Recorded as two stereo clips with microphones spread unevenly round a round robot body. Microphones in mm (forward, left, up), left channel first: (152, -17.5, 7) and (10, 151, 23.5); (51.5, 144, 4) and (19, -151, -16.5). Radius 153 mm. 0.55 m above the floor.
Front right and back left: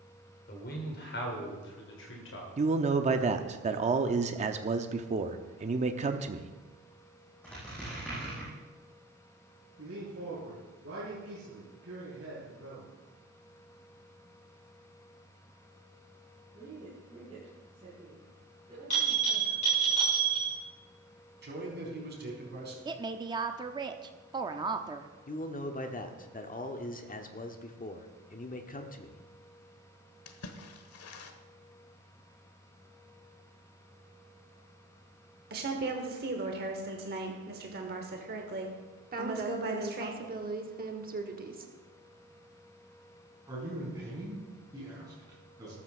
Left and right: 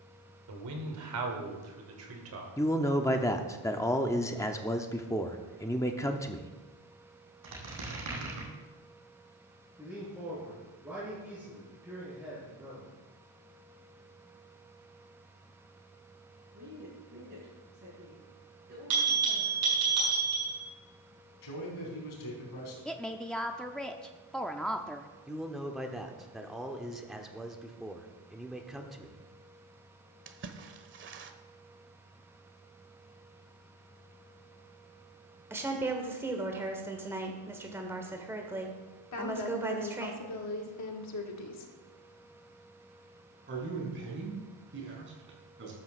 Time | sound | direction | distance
0.5 | a man speaking | 100° right | 2.5 m
2.6 | a man speaking | 160° left | 0.7 m
7.4 | a squeak | 135° right | 3.5 m
9.8 | a man speaking | straight behind | 7 m
16.5 | a woman speaking | 160° right | 6 m
18.9 | a bell | 120° right | 6.5 m
21.4 | a man speaking | 90° left | 4.5 m
22.9 | a woman speaking | 175° left | 0.6 m
25.3 | a man speaking | 10° right | 1.1 m
30.3 | a splash | 45° right | 1.1 m
35.5 | a woman speaking | 175° right | 1.6 m
39.1 | a woman speaking | 90° left | 1.8 m
43.5 | a man speaking | 150° right | 4 m